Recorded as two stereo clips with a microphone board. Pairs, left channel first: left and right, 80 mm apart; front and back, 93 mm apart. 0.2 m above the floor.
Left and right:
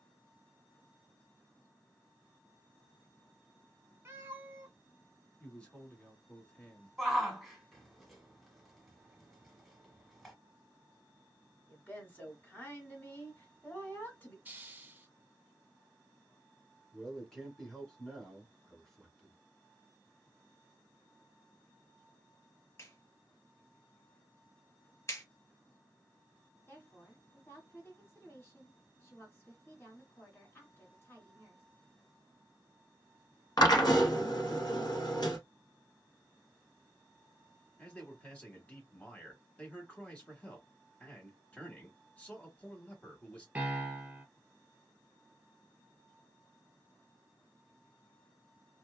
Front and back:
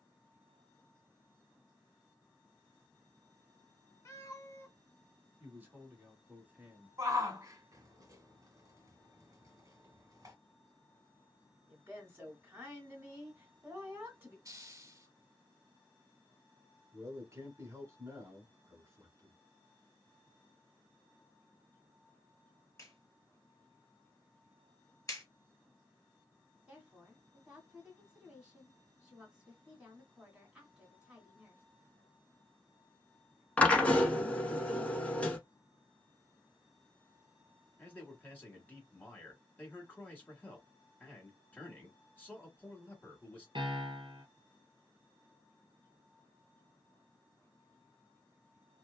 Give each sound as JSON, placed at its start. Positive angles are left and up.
{"t": 4.0, "sound": "a cat meowing", "azimuth_deg": -40, "distance_m": 0.8}
{"t": 5.4, "sound": "a man speaking", "azimuth_deg": 140, "distance_m": 1.2}
{"t": 7.0, "sound": "a shout", "azimuth_deg": 180, "distance_m": 1.2}
{"t": 11.7, "sound": "a woman speaking", "azimuth_deg": 130, "distance_m": 1.6}
{"t": 14.4, "sound": "a hiss", "azimuth_deg": -145, "distance_m": 0.6}
{"t": 16.9, "sound": "a man speaking", "azimuth_deg": 170, "distance_m": 1.1}
{"t": 22.8, "sound": "a clap", "azimuth_deg": 50, "distance_m": 1.7}
{"t": 26.7, "sound": "a woman speaking", "azimuth_deg": 110, "distance_m": 1.7}
{"t": 33.6, "sound": "a drill", "azimuth_deg": 75, "distance_m": 0.9}
{"t": 37.8, "sound": "a man speaking", "azimuth_deg": 45, "distance_m": 1.3}
{"t": 43.5, "sound": "a piano", "azimuth_deg": -160, "distance_m": 1.1}